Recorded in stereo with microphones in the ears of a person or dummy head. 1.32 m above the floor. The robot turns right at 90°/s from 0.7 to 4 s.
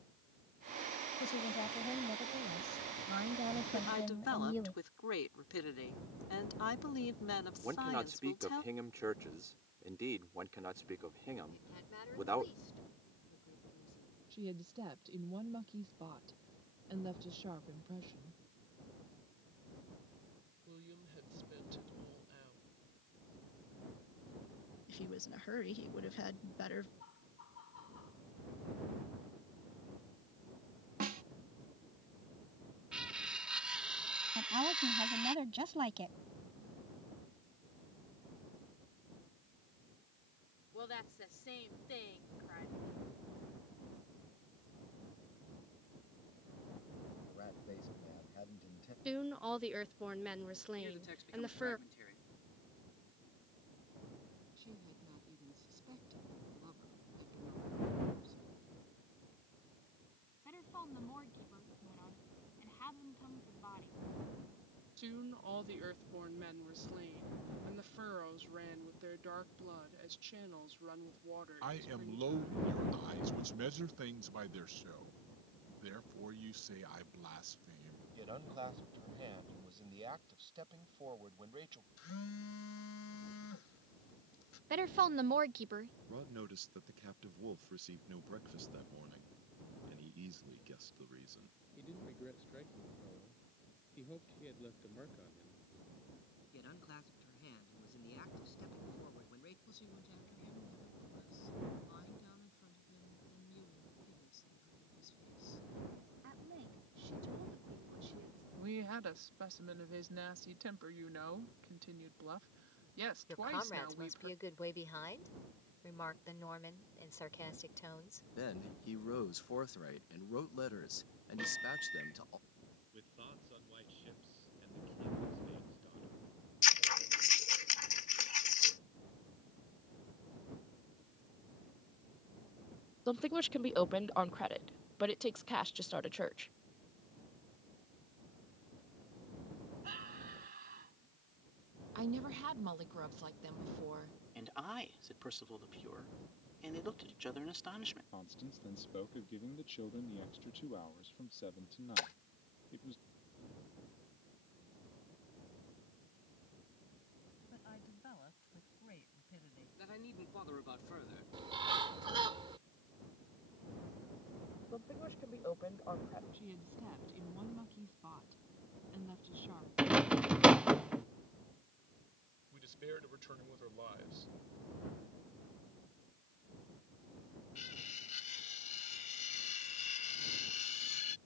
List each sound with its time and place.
1.2 s a woman speaking: 125° left; by 4.7 s 15° left
3.7 s a woman speaking: 70° left (ahead or behind); by 8.6 s 85° left
7.6 s a man speaking: 10° right (ahead or behind)
11.5 s a woman speaking: 75° left (ahead or behind)
14.3 s a woman speaking: 20° right (ahead or behind)
20.7 s a woman speaking: 55° right (ahead or behind)
24.9 s a woman speaking: 80° left
27.0 s laughter: 65° left (ahead or behind)
31.0 s a snare drum: 50° right (ahead or behind)
32.9 s cutlery clinking: centre (ahead or behind)
34.4 s a woman speaking: 20° right (ahead or behind)
40.7 s a woman speaking: 50° left (ahead or behind)
47.3 s a man speaking: 55° left (ahead or behind)
49.0 s a woman speaking: centre (ahead or behind)
50.8 s a man speaking: 50° left (ahead or behind)
54.6 s a woman speaking: 15° right (ahead or behind)
60.5 s a woman speaking: 15° left (ahead or behind)
65.0 s a woman speaking: 60° right (ahead or behind)
71.6 s a man speaking: 75° right (ahead or behind)
78.2 s a man speaking: 20° right (ahead or behind)
82.0 s a phone buzzing: 85° left
84.7 s a woman speaking: 45° right (ahead or behind)
86.1 s a man speaking: 70° right (ahead or behind)
91.8 s a man speaking: 15° left (ahead or behind)
96.5 s a man speaking: 65° left (ahead or behind)
99.7 s a woman speaking: 75° left (ahead or behind)
106.2 s a woman speaking: 70° right (ahead or behind)
108.6 s a woman speaking: 80° right
113.3 s a woman speaking: 20° left (ahead or behind)
118.4 s a man speaking: 75° left (ahead or behind)
121.4 s a microwave: centre (ahead or behind)
122.9 s a man speaking: 30° right (ahead or behind)
126.6 s scissors: 30° left (ahead or behind)
133.1 s a woman speaking: 5° right (ahead or behind)
139.8 s a scream: 45° right (ahead or behind)
141.9 s a woman speaking: 65° right (ahead or behind)
144.3 s a man speaking: centre (ahead or behind)
148.1 s a man speaking: 45° left (ahead or behind)
152.0 s a splash: 35° left (ahead or behind)
157.5 s a woman speaking: 40° left (ahead or behind)
159.8 s a man speaking: 65° left (ahead or behind)
161.3 s a bird: 20° right (ahead or behind)
164.7 s a woman speaking: 20° left (ahead or behind)
166.3 s a woman speaking: 5° right (ahead or behind)
169.8 s a rattle: 10° right (ahead or behind)
172.5 s a man speaking: 50° right (ahead or behind)
177.6 s cutlery clinking: 45° left (ahead or behind)